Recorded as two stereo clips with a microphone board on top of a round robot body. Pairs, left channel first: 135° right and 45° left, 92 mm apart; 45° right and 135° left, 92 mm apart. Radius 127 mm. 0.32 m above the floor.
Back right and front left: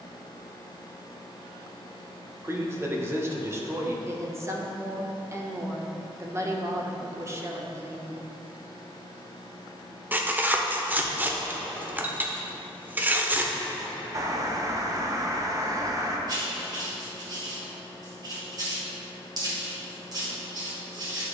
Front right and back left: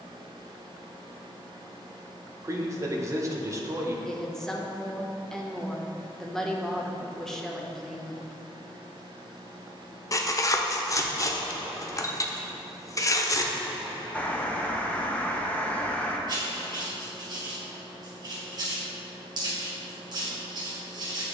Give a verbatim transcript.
Creeds that exist to destroy you. If in some form and more, the muddy lava was showing plainly.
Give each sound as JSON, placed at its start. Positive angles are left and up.
{"t": 2.4, "sound": "a man speaking", "azimuth_deg": 95, "distance_m": 1.4}
{"t": 4.0, "sound": "a woman speaking", "azimuth_deg": 35, "distance_m": 1.2}
{"t": 10.1, "sound": "tearing paper", "azimuth_deg": -15, "distance_m": 0.9}
{"t": 14.1, "sound": "a bird", "azimuth_deg": 20, "distance_m": 1.1}
{"t": 16.3, "sound": "writing", "azimuth_deg": 90, "distance_m": 2.0}